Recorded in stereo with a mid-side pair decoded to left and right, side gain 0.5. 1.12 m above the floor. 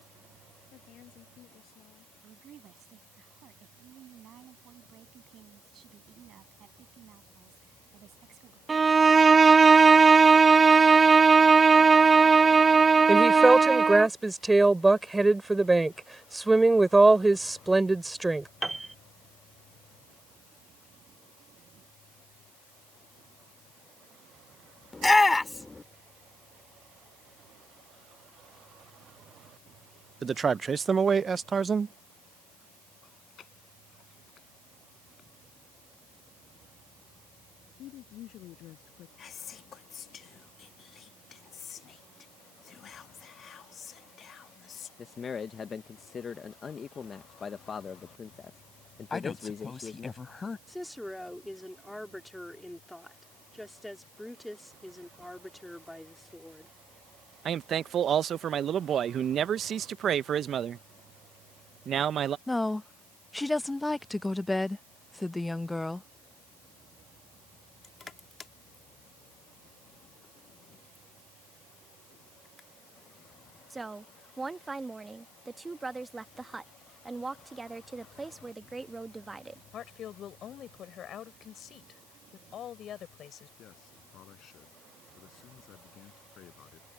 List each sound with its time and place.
0.7 s a woman speaking: 65° left
2.2 s a woman speaking: 55° right
8.7 s a violin: 30° right
13.1 s a woman speaking: 15° right
18.6 s a piano: 10° right
24.9 s a shout: 20° left
30.2 s a man speaking: 35° right
33.0 s chewing: 55° left
37.8 s a woman speaking: 70° left
39.2 s whispering: 50° left
45.0 s a man speaking: 40° left
49.1 s a woman speaking: 30° left
50.7 s a woman speaking: 5° left
57.5 s a man speaking: 50° right
62.5 s a woman speaking: 15° left
67.8 s crushing: 35° left
73.7 s a woman speaking: 20° right
79.7 s a woman speaking: 55° left
83.6 s a man speaking: 60° left